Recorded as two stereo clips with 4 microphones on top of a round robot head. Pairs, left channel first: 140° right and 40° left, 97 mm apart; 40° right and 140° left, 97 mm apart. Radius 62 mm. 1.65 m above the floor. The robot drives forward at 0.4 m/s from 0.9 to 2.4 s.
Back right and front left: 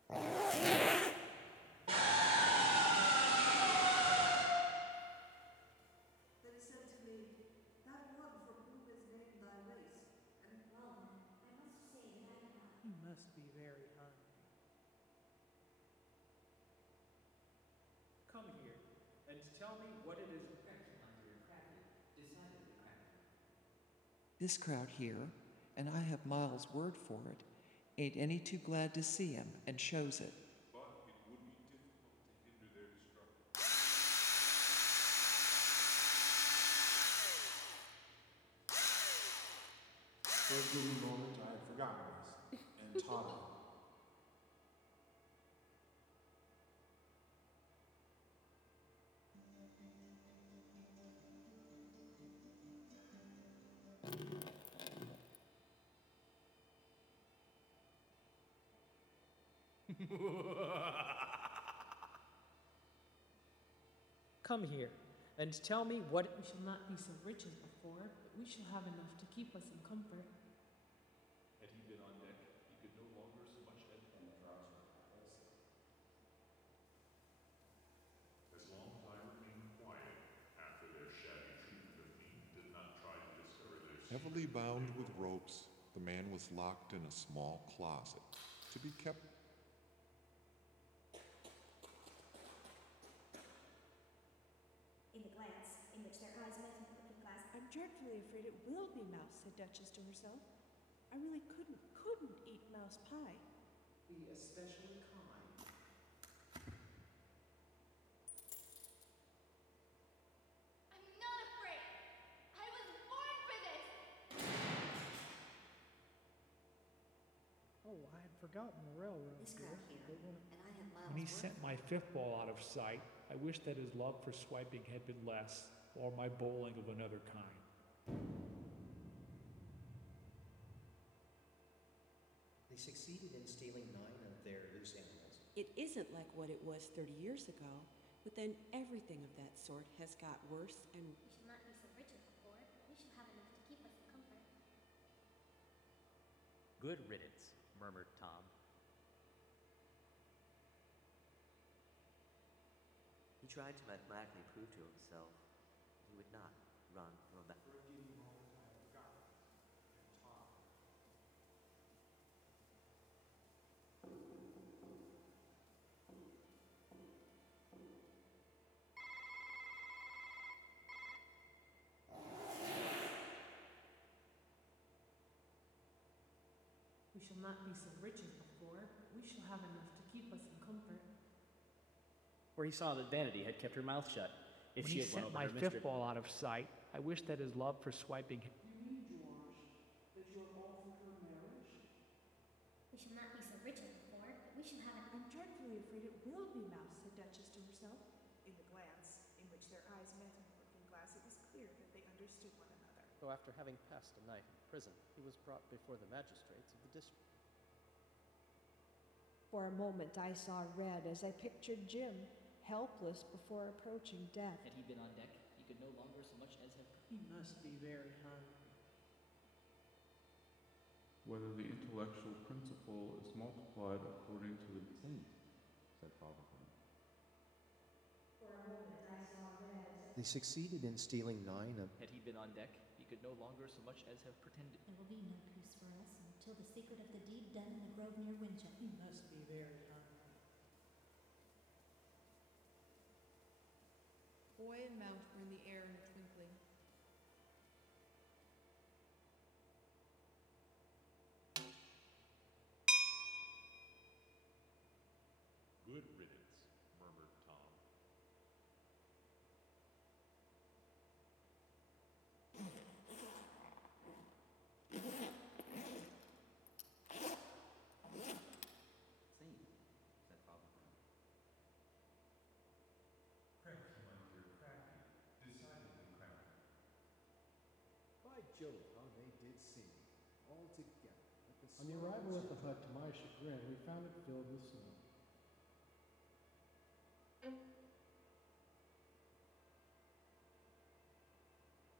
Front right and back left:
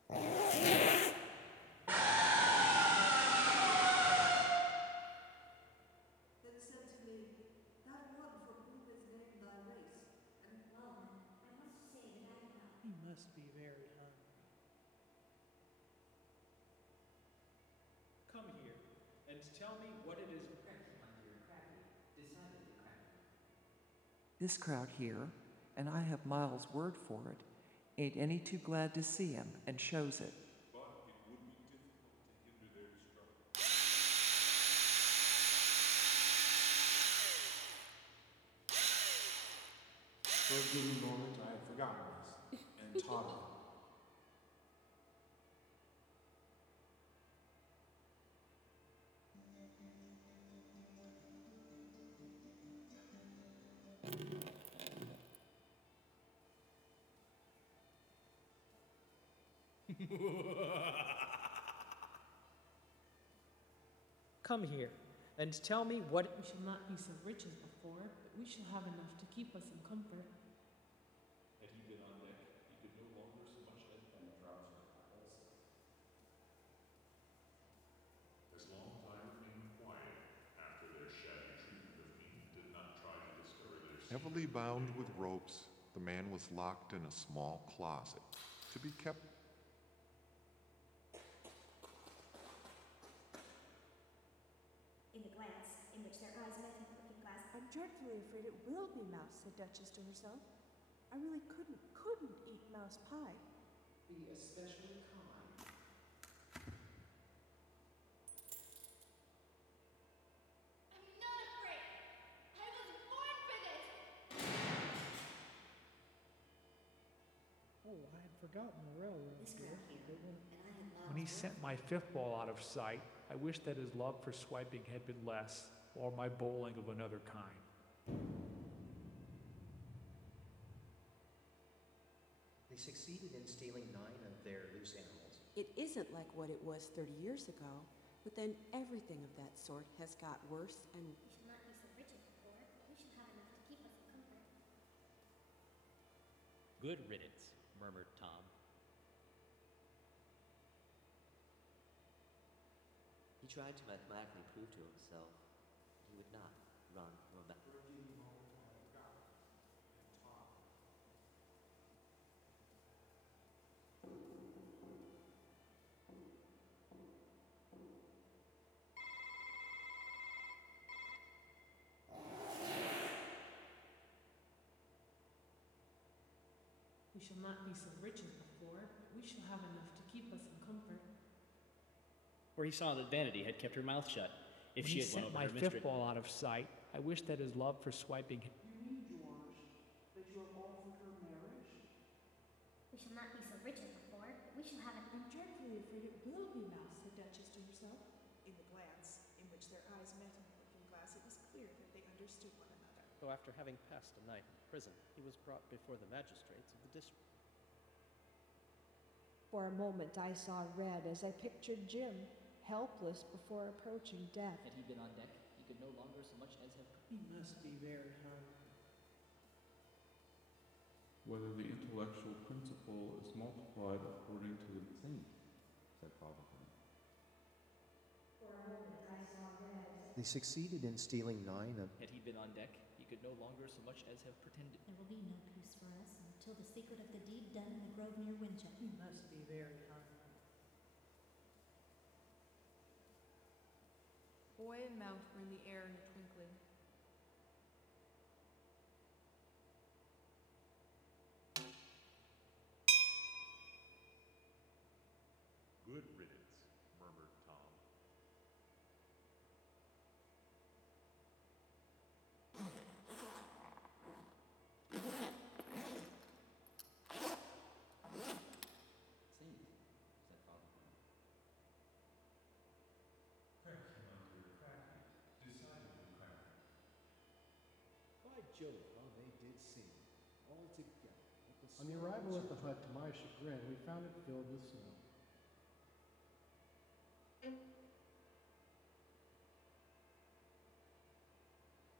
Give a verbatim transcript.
Must be very hungry. Come here and tell me what it is decided to crack. This crowd here, and I have Miles' word for it, ain't any too glad to see him, and shows it. But it would be difficult to hinder their destruction. For a given moment, I had forgotten this, and tottered. Come here and tell me what... We shall not be so rich as before, but we shall have enough to keep us in comfort. Had he been on deck, he could no longer so much as bend a trouser also. As long as I remained quiet after their shabby treatment of me, did not try to discover their... Heavily bound with ropes, the man was locked in a small closet to be kept... In a glance, in which their eyes met in the looking glass. I'm dreadfully afraid it will be mouse, said Duchess to herself. I really couldn't, couldn't eat mouse pie. Be especially kind. I'm not afraid. I was born for this. Oh, I had forgotten the railroad. This crowd here, and I have Miles' when he sent my fifth ball out of sight, I wish that his love for swiping had been less, or my bowling of another kind. They succeeded in stealing nine of their loose animals. It isn't like what it was thirty years ago, but then everything of that sort has got worse and... We shall not be so rich as before, but we shall have enough to keep us in comfort. Good riddance, murmured Tom. He tried to mathematically prove to himself he would not run from a battle. We shall not be so rich as before, but we shall have enough to keep us in comfort. Where he saw that Vanity had kept her mouth shut. If when she had won over her mistress. He sent my fifth ball out of sight. I wish that his love for swiping... You mean, George, that you're all for her marriage? We shall not be so rich as before, but we shall have an... I'm dreadfully afraid it will be mouse, said Duchess to herself. In the glance in which their eyes met in the looking glass, it was clear that they understood one another. So after having passed a night in prison, he was brought before the magistrates of the district. For a moment I saw red as I pictured Jim, helpless before approaching death. Had he been on deck, he could no longer so much as have... He must be very hungry. Whether the intellectual principle is multiplied according to its saint, said Father Flynn. For a moment I saw red. They succeeded in stealing nine of... Had he been on deck, he could no longer so much as have pretended. There will be no peace for us until the secret of the deed done in the grove near Winchester. He must be very hungry. Boy and mouth were in the air in a twinkling. Good riddance, murmured Tom. Sing, said Father Flynn. Perhaps you might hear cracking, decidedly cracking. By Jove, how they did sing, all together. On the arrival at the hut, to my chagrin, we found it filled with snow.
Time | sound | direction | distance
0.1 | a zipper | 55° right | 0.6 m
1.9 | a scream | 70° left | 6.5 m
6.4 | a woman speaking | 80° right | 5 m
10.7 | a woman speaking | 30° right | 4.5 m
12.8 | a woman speaking | 150° left | 1.1 m
18.3 | a woman speaking | 30° right | 2.5 m
20.6 | a man speaking | 80° left | 5.5 m
24.4 | a woman speaking | 150° right | 0.6 m
30.7 | a man speaking | 60° right | 4.5 m
33.5 | a drill | 155° left | 0.9 m
40.5 | a man speaking | 5° right | 2.5 m
42.5 | a giggle | 145° left | 0.9 m
49.3 | a guitar | 10° left | 4.5 m
54.0 | dripping | 170° left | 0.6 m
59.9 | laughter | 45° right | 1.0 m
64.4 | a woman speaking | 90° right | 0.6 m
66.4 | a woman speaking | 175° left | 1.6 m
71.6 | a man speaking | 115° left | 4 m
74.1 | a man speaking | 75° left | 10 m
78.5 | a man speaking | 75° right | 5 m
84.1 | a man speaking | 60° left | 0.7 m
88.3 | a splash | 40° right | 9 m
91.1 | footsteps | 80° left | 2.5 m
95.1 | a woman speaking | 75° right | 3 m
97.5 | a woman speaking | 160° right | 1.2 m
104.1 | a woman speaking | 100° left | 5.5 m
105.6 | tearing paper | 60° left | 1.3 m
108.3 | a dropped coin | 170° left | 1.6 m
110.9 | a shout | 120° left | 4 m
114.3 | a gunshot | 5° right | 10 m
117.8 | a man speaking | 130° left | 0.6 m
119.4 | a woman speaking | 130° left | 4 m
121.1 | a man speaking | 55° left | 0.9 m
128.1 | an explosion | 55° right | 3 m
132.7 | a man speaking | 135° right | 2 m
135.6 | a woman speaking | 20° left | 0.8 m
141.2 | a woman speaking | 135° left | 4 m
146.8 | a man speaking | 160° left | 0.7 m
153.4 | a man speaking | 105° left | 1.3 m
157.6 | a man speaking | 40° right | 5 m
164.0 | knocking | 55° right | 7 m
169.0 | typing on a keyboard | 50° right | 0.8 m
172.1 | a zipper | 90° left | 5 m
177.1 | a woman speaking | 30° right | 2.5 m
182.6 | a man speaking | 25° right | 0.7 m
184.8 | a man speaking | 40° right | 0.5 m
188.6 | a woman speaking | 60° left | 3 m
192.9 | a woman speaking | 40° left | 3.5 m
195.1 | a woman speaking | 50° right | 2 m
198.4 | a woman speaking | 70° right | 2.5 m
203.2 | a man speaking | 15° right | 0.7 m
209.5 | a woman speaking | 175° right | 0.8 m
214.6 | a man speaking | 170° right | 1.8 m
217.1 | a woman speaking | 135° left | 2.5 m
221.2 | a man speaking | 60° right | 1.4 m
224.9 | a man speaking | 5° right | 1.1 m
228.4 | a woman speaking | 75° right | 6.5 m
230.2 | a man speaking | 90° left | 0.5 m
232.0 | a man speaking | 45° right | 1.0 m
234.9 | a woman speaking | 5° right | 1.5 m
238.8 | a woman speaking | 70° left | 2.5 m
244.6 | a woman speaking | 40° left | 1.1 m
251.6 | a snare drum | 90° left | 0.5 m
252.9 | a bell | 120° left | 0.7 m
255.8 | a man speaking | 85° left | 1.2 m
262.5 | a zipper | 125° right | 0.9 m
269.3 | a man speaking | 110° left | 2.5 m
273.6 | a man speaking | 70° right | 7 m
278.2 | a man speaking | 155° left | 1.3 m
281.8 | a man speaking | 100° right | 1.4 m
287.4 | a violin | 40° right | 0.8 m